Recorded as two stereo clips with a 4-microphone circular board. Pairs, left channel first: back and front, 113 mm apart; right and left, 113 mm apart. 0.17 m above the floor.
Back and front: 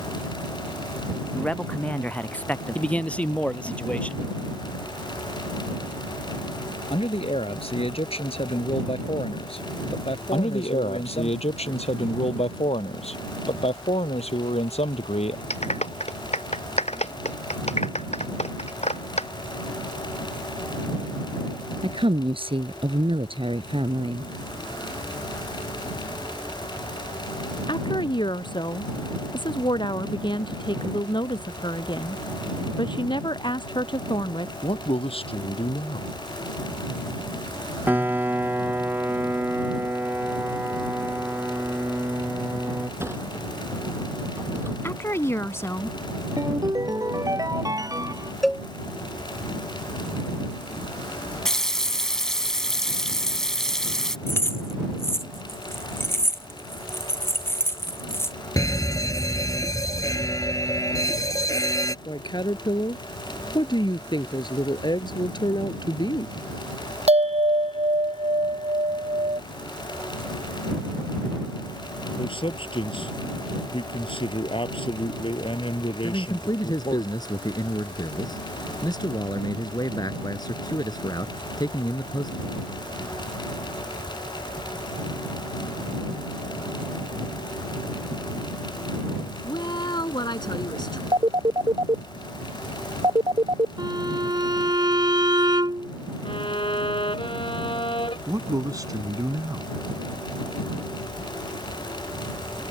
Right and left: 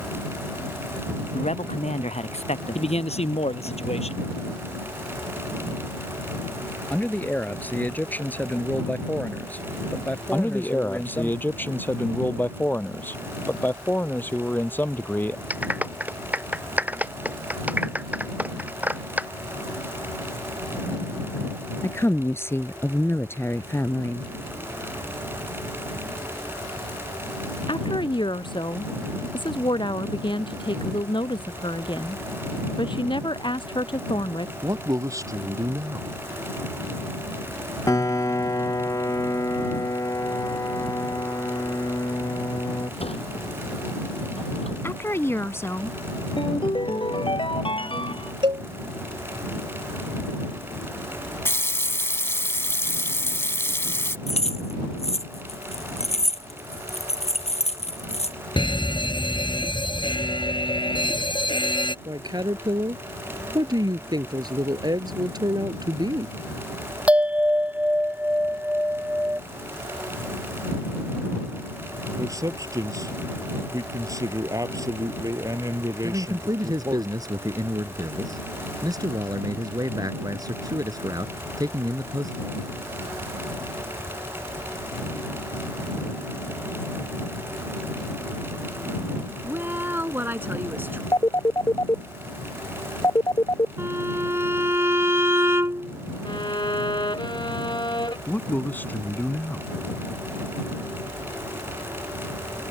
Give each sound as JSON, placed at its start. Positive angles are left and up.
{"t": 1.3, "sound": "a man speaking", "azimuth_deg": -100}
{"t": 2.8, "sound": "a man speaking", "azimuth_deg": -100}
{"t": 6.9, "sound": "a man speaking", "azimuth_deg": -160}
{"t": 10.3, "sound": "a man speaking", "azimuth_deg": -160}
{"t": 15.5, "sound": "a clap", "azimuth_deg": 165}
{"t": 21.8, "sound": "a woman speaking", "azimuth_deg": -25}
{"t": 27.7, "sound": "a woman speaking", "azimuth_deg": -135}
{"t": 34.6, "sound": "a man speaking", "azimuth_deg": 150}
{"t": 37.9, "sound": "a piano", "azimuth_deg": -60}
{"t": 43.0, "sound": "a sliding door", "azimuth_deg": -65}
{"t": 44.8, "sound": "a woman speaking", "azimuth_deg": -135}
{"t": 46.4, "sound": "a ringtone", "azimuth_deg": -55}
{"t": 48.4, "sound": "a cowbell", "azimuth_deg": 90}
{"t": 51.5, "sound": "a running tap", "azimuth_deg": -100}
{"t": 54.3, "sound": "keys jangling", "azimuth_deg": -110}
{"t": 58.6, "sound": "a fire alarm", "azimuth_deg": -125}
{"t": 62.0, "sound": "a woman speaking", "azimuth_deg": 140}
{"t": 67.1, "sound": "a bell", "azimuth_deg": 10}
{"t": 72.2, "sound": "a man speaking", "azimuth_deg": 145}
{"t": 76.0, "sound": "a man speaking", "azimuth_deg": 140}
{"t": 89.4, "sound": "a woman speaking", "azimuth_deg": 155}
{"t": 91.1, "sound": "a phone ringing", "azimuth_deg": -35}
{"t": 93.8, "sound": "a violin", "azimuth_deg": 30}
{"t": 96.2, "sound": "a violin", "azimuth_deg": -140}
{"t": 98.3, "sound": "a man speaking", "azimuth_deg": -30}